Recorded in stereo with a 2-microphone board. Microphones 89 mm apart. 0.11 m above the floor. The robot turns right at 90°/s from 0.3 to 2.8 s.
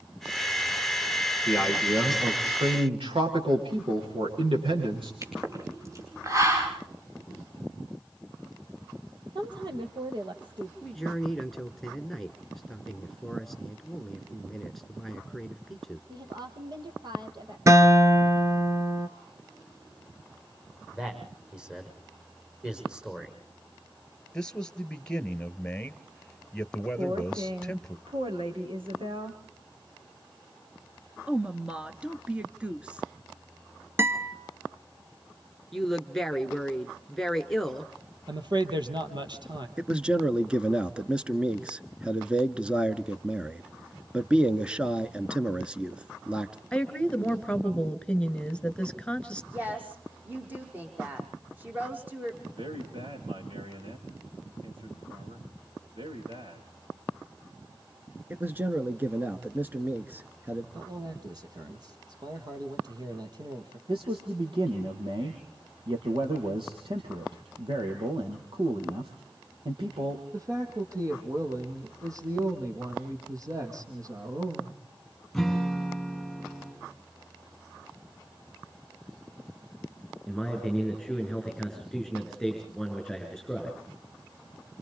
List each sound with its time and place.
1.5 s a man speaking: 160° left, 9 m; by 5.1 s 80° right, 9 m
5.2 s a pop: 35° right (ahead or behind), 9 m
9.3 s a woman speaking: 60° right (ahead or behind), 2.5 m
10.8 s a man speaking: 5° left (ahead or behind), 1.5 m
16.1 s a woman speaking: 55° right (ahead or behind), 3.5 m
17.7 s a guitar: 35° right (ahead or behind), 1.0 m
20.9 s a man speaking: 10° right (ahead or behind), 6 m
24.3 s a man speaking: 10° left (ahead or behind), 1.6 m
27.0 s a woman speaking: 80° right, 6.5 m
31.3 s a woman speaking: 10° right (ahead or behind), 1.2 m
34.0 s a guitar: 25° right (ahead or behind), 1.4 m
35.7 s a woman speaking: 5° left (ahead or behind), 1.3 m
38.3 s a man speaking: 55° right (ahead or behind), 3 m
39.8 s a man speaking: 10° right (ahead or behind), 1.2 m
46.7 s a woman speaking: 10° left (ahead or behind), 1.8 m
49.5 s a woman speaking: 20° right (ahead or behind), 6 m
52.5 s a man speaking: 80° right, 8.5 m
58.3 s a man speaking: 25° right (ahead or behind), 1.2 m
60.7 s a man speaking: 50° right (ahead or behind), 3 m
63.9 s a man speaking: 70° right (ahead or behind), 4.5 m
70.3 s a man speaking: 40° right (ahead or behind), 4.5 m
75.3 s a guitar: centre (ahead or behind), 7.5 m
80.3 s a man speaking: 5° left (ahead or behind), 8 m